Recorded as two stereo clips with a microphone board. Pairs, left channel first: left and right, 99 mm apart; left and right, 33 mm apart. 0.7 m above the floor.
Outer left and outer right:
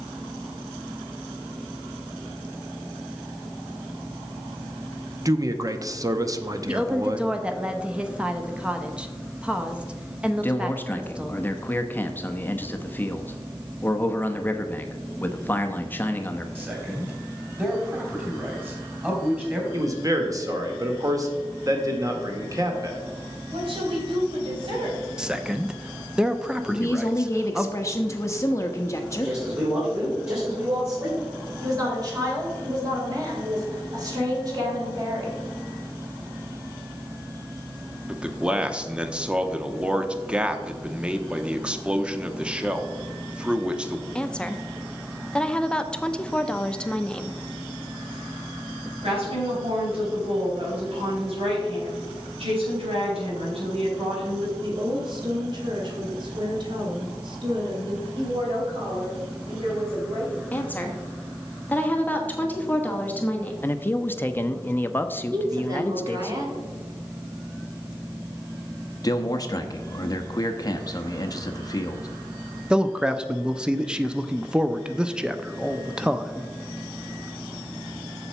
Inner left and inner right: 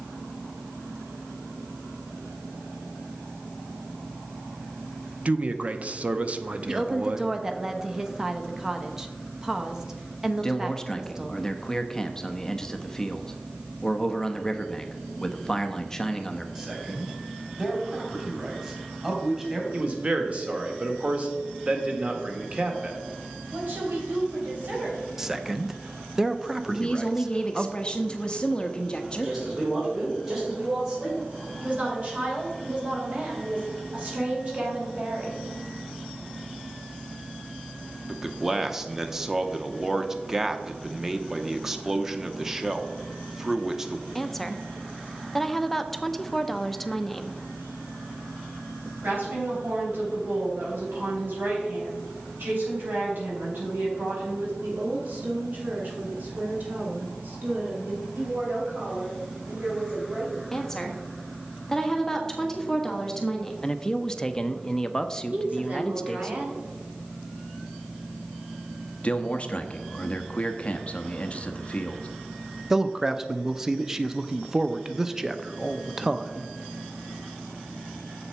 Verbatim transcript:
Do me a great service, my dear boy. He opened boy. the door that led to his side of the cottage, paused, and looked Still back more striking are their clear camps on the edges of the fields, or over on the riverbank, with the firelight shining on their... Second, there are property rights, of which every... He was very sorry, but of course, that did not bring the cat back. What shall we do for dessert? Second, there are property These rights. These only gave expression of... to a similar conjecture. Just as we want food, just as we want sleep. He was not a child, he was not a man, he was a strange gamin fairy. At the glass and then saw that a large gap had been made by the explosion of the shell, through which the... Answer, that I have about twenty-four dollars to my name. Grasping the horns of the bull that was upon his right hand, Jason dragged him until he had brought him with the old stone church with its square tower stood amid he wore no collar, and there was a great... Answer, that I have about twenty-four dollars to my name. An appeal was taken in the above suit to the United States... Still more striking are their queer camps on the edges of the field. Fellow craftsmen will see that she is looking forward to this chapter all the time.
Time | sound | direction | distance
5.2 | a man speaking | 35° right (ahead or behind) | 0.7 m
6.7 | a woman speaking | 10° right (ahead or behind) | 0.8 m
10.4 | a man speaking | 20° left (ahead or behind) | 0.7 m
16.6 | a man speaking | 20° right (ahead or behind) | 3 m
19.7 | a man speaking | 35° right (ahead or behind) | 1.6 m
23.5 | a woman speaking | 60° right (ahead or behind) | 3.5 m
25.2 | a man speaking | 10° right (ahead or behind) | 0.6 m
26.7 | a woman speaking | 30° left (ahead or behind) | 0.7 m
29.2 | a man speaking | 25° right (ahead or behind) | 3.5 m
31.6 | a woman speaking | 40° right (ahead or behind) | 3 m
38.1 | a man speaking | 10° right (ahead or behind) | 0.8 m
44.1 | a woman speaking | 10° left (ahead or behind) | 0.6 m
49.0 | a woman speaking | 75° right (ahead or behind) | 4.5 m
54.6 | a woman speaking | 50° right (ahead or behind) | 1.7 m
58.1 | a woman speaking | 65° right (ahead or behind) | 4 m
60.5 | a woman speaking | 15° left (ahead or behind) | 1.2 m
63.6 | a man speaking | 20° left (ahead or behind) | 0.6 m
65.3 | a woman speaking | 40° right (ahead or behind) | 2 m
69.0 | a man speaking | 40° left (ahead or behind) | 0.8 m
72.7 | a man speaking | 10° right (ahead or behind) | 0.5 m